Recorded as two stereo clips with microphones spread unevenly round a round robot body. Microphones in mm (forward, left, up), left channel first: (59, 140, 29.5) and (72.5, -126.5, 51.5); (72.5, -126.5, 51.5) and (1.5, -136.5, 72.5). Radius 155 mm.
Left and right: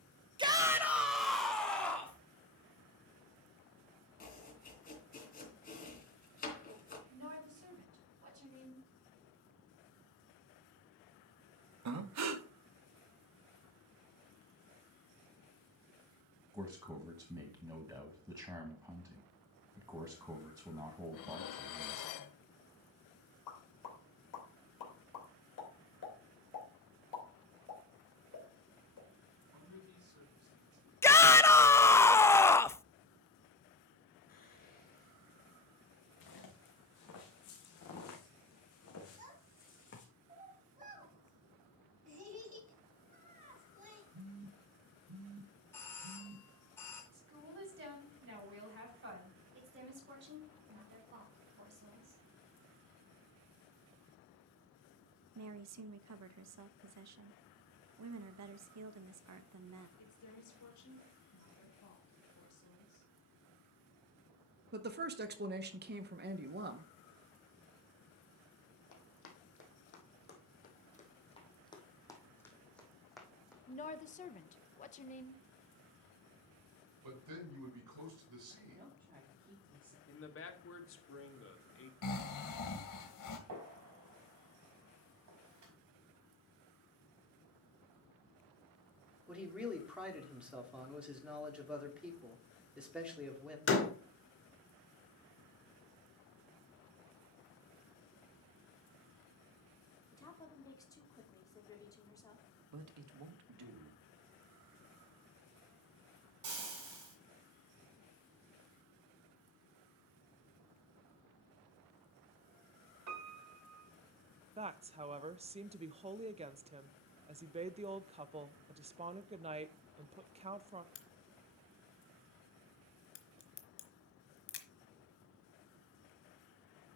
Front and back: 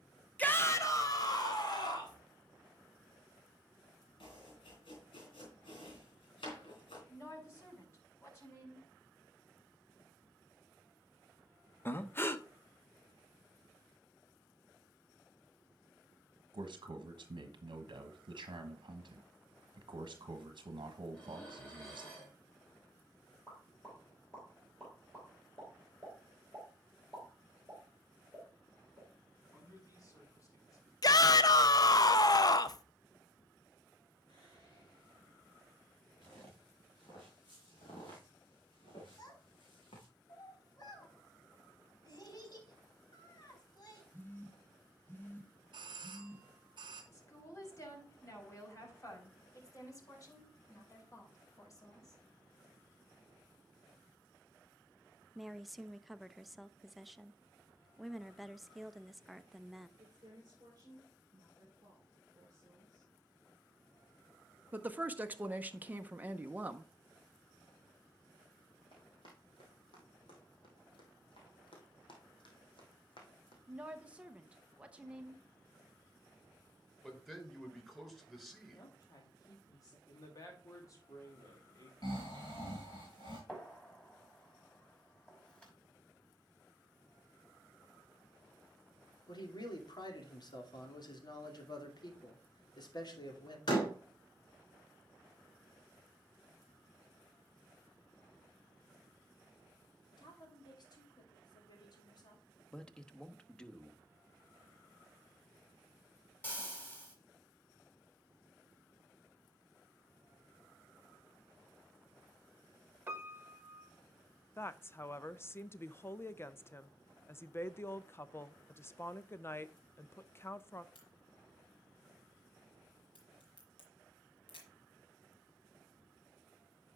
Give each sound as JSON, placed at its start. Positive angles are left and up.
{"t": 0.4, "sound": "a shout", "azimuth_deg": -20, "distance_m": 0.9}
{"t": 4.2, "sound": "chopping", "azimuth_deg": 35, "distance_m": 3.0}
{"t": 7.1, "sound": "a woman speaking", "azimuth_deg": -50, "distance_m": 6.0}
{"t": 11.8, "sound": "breathing", "azimuth_deg": -55, "distance_m": 0.9}
{"t": 16.5, "sound": "a man speaking", "azimuth_deg": -170, "distance_m": 1.2}
{"t": 21.1, "sound": "dishes clattering", "azimuth_deg": 85, "distance_m": 1.0}
{"t": 23.5, "sound": "a pop", "azimuth_deg": 95, "distance_m": 3.0}
{"t": 29.5, "sound": "a man speaking", "azimuth_deg": -35, "distance_m": 6.5}
{"t": 31.0, "sound": "a shout", "azimuth_deg": 15, "distance_m": 0.6}
{"t": 34.3, "sound": "whispering", "azimuth_deg": 40, "distance_m": 3.5}
{"t": 36.2, "sound": "footsteps", "azimuth_deg": 85, "distance_m": 3.5}
{"t": 39.2, "sound": "a child speaking", "azimuth_deg": -25, "distance_m": 4.5}
{"t": 44.1, "sound": "a phone buzzing", "azimuth_deg": -55, "distance_m": 1.4}
{"t": 45.7, "sound": "a doorbell", "azimuth_deg": 170, "distance_m": 1.0}
{"t": 47.1, "sound": "a woman speaking", "azimuth_deg": -40, "distance_m": 5.0}
{"t": 49.5, "sound": "a woman speaking", "azimuth_deg": -35, "distance_m": 5.5}
{"t": 55.4, "sound": "a woman speaking", "azimuth_deg": -70, "distance_m": 0.8}
{"t": 60.0, "sound": "a woman speaking", "azimuth_deg": 125, "distance_m": 3.5}
{"t": 64.7, "sound": "a woman speaking", "azimuth_deg": -90, "distance_m": 0.8}
{"t": 68.9, "sound": "running footsteps", "azimuth_deg": 55, "distance_m": 2.5}
{"t": 73.7, "sound": "a woman speaking", "azimuth_deg": 95, "distance_m": 0.6}
{"t": 77.0, "sound": "a man speaking", "azimuth_deg": -75, "distance_m": 4.5}
{"t": 78.7, "sound": "a woman speaking", "azimuth_deg": -25, "distance_m": 2.0}
{"t": 80.1, "sound": "a man speaking", "azimuth_deg": 50, "distance_m": 1.5}
{"t": 82.0, "sound": "snoring", "azimuth_deg": 75, "distance_m": 2.0}
{"t": 83.5, "sound": "a gunshot", "azimuth_deg": -70, "distance_m": 5.0}
{"t": 89.3, "sound": "a man speaking", "azimuth_deg": 0, "distance_m": 2.5}
{"t": 93.7, "sound": "a door slam", "azimuth_deg": 45, "distance_m": 2.5}
{"t": 100.1, "sound": "a woman speaking", "azimuth_deg": 15, "distance_m": 3.0}
{"t": 102.7, "sound": "a man speaking", "azimuth_deg": -70, "distance_m": 1.2}
{"t": 106.4, "sound": "frying", "azimuth_deg": -60, "distance_m": 5.5}
{"t": 113.1, "sound": "a piano", "azimuth_deg": -100, "distance_m": 1.4}
{"t": 114.6, "sound": "a woman speaking", "azimuth_deg": -20, "distance_m": 0.5}
{"t": 121.0, "sound": "a crack", "azimuth_deg": 45, "distance_m": 1.2}